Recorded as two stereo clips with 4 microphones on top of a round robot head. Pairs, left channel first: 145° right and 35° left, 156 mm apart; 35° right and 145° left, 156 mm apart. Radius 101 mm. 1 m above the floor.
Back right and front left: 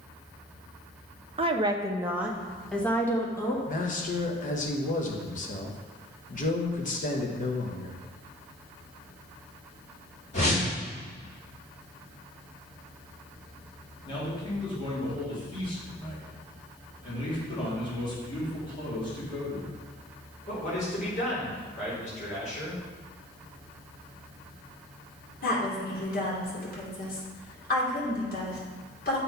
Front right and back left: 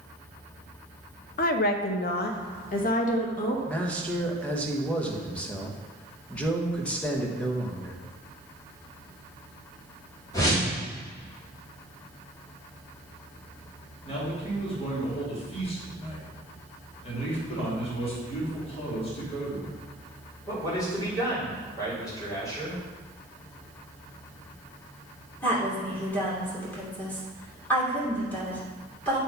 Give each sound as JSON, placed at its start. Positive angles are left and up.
{"t": 1.4, "sound": "a woman speaking", "azimuth_deg": -15, "distance_m": 0.9}
{"t": 3.7, "sound": "a man speaking", "azimuth_deg": -115, "distance_m": 1.3}
{"t": 10.3, "sound": "a whoosh", "azimuth_deg": -105, "distance_m": 3.0}
{"t": 14.1, "sound": "a man speaking", "azimuth_deg": -85, "distance_m": 3.0}
{"t": 20.5, "sound": "a man speaking", "azimuth_deg": -105, "distance_m": 3.5}
{"t": 25.4, "sound": "a woman speaking", "azimuth_deg": -115, "distance_m": 2.5}